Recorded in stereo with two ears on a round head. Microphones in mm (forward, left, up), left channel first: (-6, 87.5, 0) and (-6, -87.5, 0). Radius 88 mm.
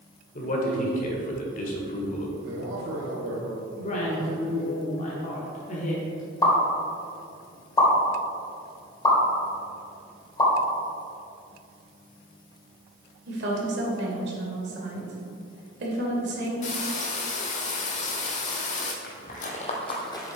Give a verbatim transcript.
But what did he care for the disapproval of? The offer, however, ran all my heart ahead. He felt himself vanquish on all sides. They felt at the same time.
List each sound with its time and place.
0.3 s a man speaking: 40° left (ahead or behind), 1.5 m
2.4 s a man speaking: 70° right (ahead or behind), 2.5 m
3.8 s a woman speaking: 40° left (ahead or behind), 1.1 m
6.4 s a pop: 20° left (ahead or behind), 2 m
13.3 s a woman speaking: 60° right (ahead or behind), 2 m
16.6 s frying: 35° left (ahead or behind), 1.0 m
19.0 s footsteps: 45° left (ahead or behind), 1.3 m; by 20.4 s 15° left (ahead or behind), 1.0 m